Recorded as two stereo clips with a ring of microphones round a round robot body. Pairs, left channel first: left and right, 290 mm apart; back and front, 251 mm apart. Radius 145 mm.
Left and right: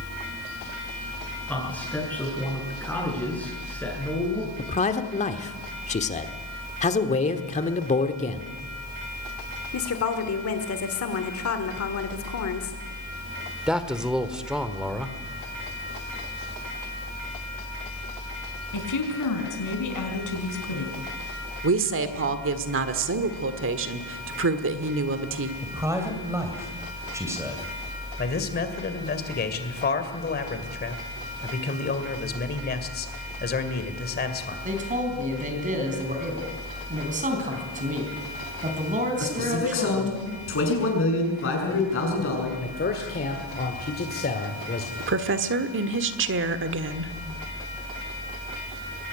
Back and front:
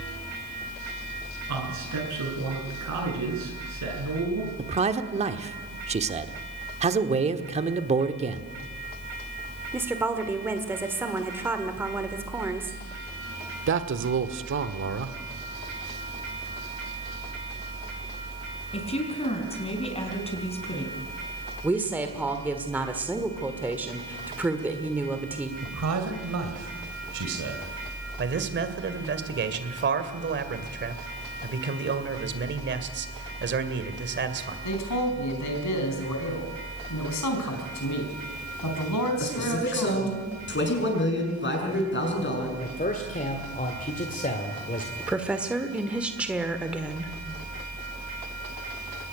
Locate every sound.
1.5 s a man speaking: 5° left, 7 m
4.6 s a man speaking: 45° left, 1.3 m
9.7 s a woman speaking: 80° left, 1.7 m
13.7 s a man speaking: 5° right, 1.3 m
18.7 s a woman speaking: 115° left, 4.5 m
21.6 s a woman speaking: 80° right, 1.6 m
25.6 s a man speaking: 10° right, 3 m
28.2 s a man speaking: 35° left, 2 m
34.6 s a man speaking: 155° right, 4 m
39.2 s a man speaking: 135° left, 6.5 m
42.6 s a man speaking: 135° left, 1.9 m
45.0 s a woman speaking: 85° right, 1.4 m